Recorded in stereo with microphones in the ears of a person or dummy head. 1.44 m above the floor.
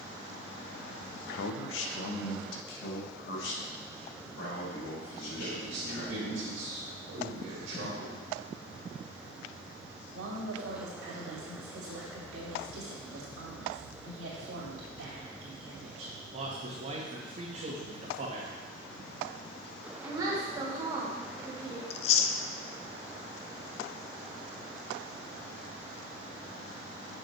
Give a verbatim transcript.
However strong enough to kill a person, valuable physicians trains would be in trouble. Long before his adolescence, his lack of domesticity was honest, and he had formed a bad advantage. Lost his wife and three children to fire. I must go home with you.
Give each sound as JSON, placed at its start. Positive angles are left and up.
{"t": 1.1, "sound": "a man speaking", "side_deg": 45, "distance_m": 0.5}
{"t": 5.3, "sound": "a man speaking", "side_deg": -75, "distance_m": 2.5}
{"t": 10.1, "sound": "a woman speaking", "side_deg": -80, "distance_m": 2.5}
{"t": 16.3, "sound": "a man speaking", "side_deg": -45, "distance_m": 1.4}
{"t": 20.0, "sound": "a woman speaking", "side_deg": -25, "distance_m": 1.3}
{"t": 21.9, "sound": "chewing", "side_deg": 40, "distance_m": 0.6}